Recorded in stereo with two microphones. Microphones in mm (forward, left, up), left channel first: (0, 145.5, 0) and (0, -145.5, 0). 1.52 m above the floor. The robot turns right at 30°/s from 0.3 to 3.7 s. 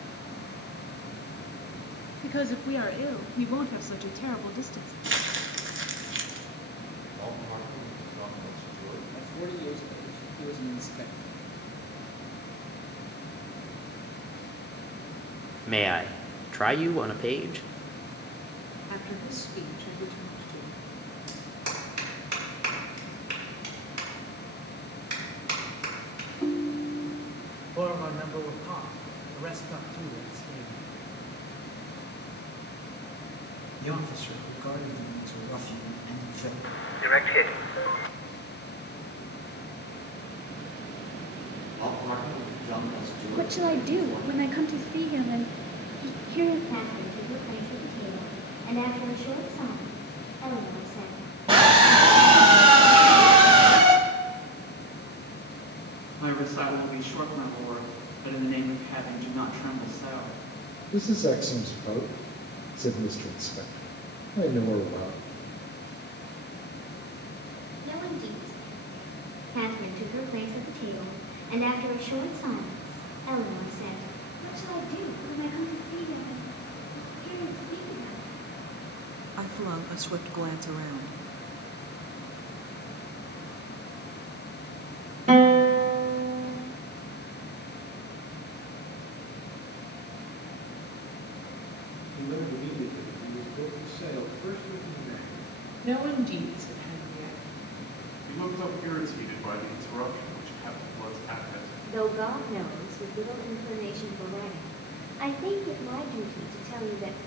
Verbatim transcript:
Because if we are ill, we won't have such a terrible distance. At forty years of age, he was an inspector. May I try you on a page? After this speech, I returned to him. Four of our number were caught. The rest got through unscathed. The officer who guarded them was a ruffian and villain. Direct hit. What shall I do when I come to see him and hear him after to the place at the table? And after a short silence, Eleanor said, "My recital will be short, my lord, but in the name of heaven, do not tremble so." "This is Exum's boat," said Mister Inspector. "I know her well." "No, indeed." Catherine took her place at the table, and after a short silence, Eleanor said, "What shall I do when I come to see him and hear him speak about it?" I flung a swift glance around. He learned immediately that he was built to sail first with his men. "No, indeed," said Henriette. He looked up irritated by the interruption which Captain Blood's advent. Though God knows, with little inclination for writing, I think it my duty to tell you that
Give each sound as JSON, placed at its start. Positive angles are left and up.
{"t": 2.2, "sound": "a woman speaking", "azimuth_deg": 35, "distance_m": 0.6}
{"t": 5.0, "sound": "crumpling", "side_deg": -45, "distance_m": 0.8}
{"t": 7.2, "sound": "a man speaking", "side_deg": -30, "distance_m": 3.0}
{"t": 9.1, "sound": "a man speaking", "side_deg": 35, "distance_m": 1.3}
{"t": 15.7, "sound": "a man speaking", "side_deg": 0, "distance_m": 0.7}
{"t": 18.9, "sound": "a woman speaking", "side_deg": 60, "distance_m": 1.5}
{"t": 21.3, "sound": "a clap", "side_deg": -80, "distance_m": 4.5}
{"t": 26.4, "sound": "a ringtone", "side_deg": 5, "distance_m": 0.8}
{"t": 27.8, "sound": "a man speaking", "side_deg": 0, "distance_m": 2.5}
{"t": 33.8, "sound": "a man speaking", "side_deg": 70, "distance_m": 2.5}
{"t": 36.6, "sound": "a man speaking", "side_deg": 45, "distance_m": 0.6}
{"t": 41.8, "sound": "a man speaking", "side_deg": -30, "distance_m": 5.0}
{"t": 43.3, "sound": "a woman speaking", "side_deg": -35, "distance_m": 0.8}
{"t": 46.7, "sound": "a woman speaking", "side_deg": 15, "distance_m": 5.0}
{"t": 51.5, "sound": "a scream", "side_deg": -20, "distance_m": 2.0}
{"t": 56.2, "sound": "a woman speaking", "side_deg": 70, "distance_m": 4.0}
{"t": 60.9, "sound": "a man speaking", "side_deg": 25, "distance_m": 1.4}
{"t": 67.8, "sound": "a woman speaking", "side_deg": -45, "distance_m": 2.5}
{"t": 69.5, "sound": "a woman speaking", "side_deg": -75, "distance_m": 2.5}
{"t": 74.4, "sound": "a woman speaking", "side_deg": 65, "distance_m": 4.5}
{"t": 79.4, "sound": "a woman speaking", "side_deg": -75, "distance_m": 0.6}
{"t": 85.3, "sound": "a guitar", "side_deg": -25, "distance_m": 1.8}
{"t": 92.1, "sound": "a man speaking", "side_deg": 45, "distance_m": 4.5}
{"t": 95.8, "sound": "a woman speaking", "side_deg": -30, "distance_m": 3.0}
{"t": 98.3, "sound": "a man speaking", "side_deg": 10, "distance_m": 4.5}
{"t": 101.8, "sound": "a woman speaking", "side_deg": -10, "distance_m": 1.5}